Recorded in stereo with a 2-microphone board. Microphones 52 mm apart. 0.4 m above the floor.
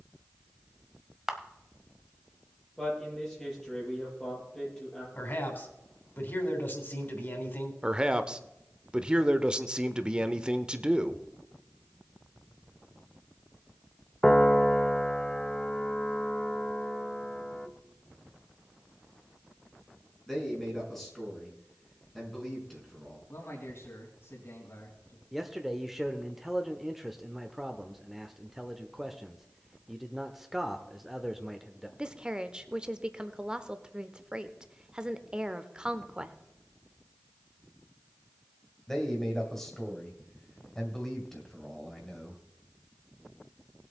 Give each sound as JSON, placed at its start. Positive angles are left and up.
{"t": 1.3, "sound": "a camera shutter", "side_deg": -10, "distance_m": 1.2}
{"t": 2.8, "sound": "a man speaking", "side_deg": 10, "distance_m": 8.0}
{"t": 5.2, "sound": "a man speaking", "side_deg": 45, "distance_m": 3.0}
{"t": 7.8, "sound": "a man speaking", "side_deg": -20, "distance_m": 0.8}
{"t": 14.2, "sound": "a piano", "side_deg": 15, "distance_m": 0.5}
{"t": 20.3, "sound": "a man speaking", "side_deg": 5, "distance_m": 5.5}
{"t": 23.3, "sound": "a man speaking", "side_deg": 60, "distance_m": 3.0}
{"t": 25.3, "sound": "a man speaking", "side_deg": -5, "distance_m": 0.8}
{"t": 32.0, "sound": "a woman speaking", "side_deg": -15, "distance_m": 0.9}
{"t": 38.9, "sound": "a man speaking", "side_deg": 10, "distance_m": 2.0}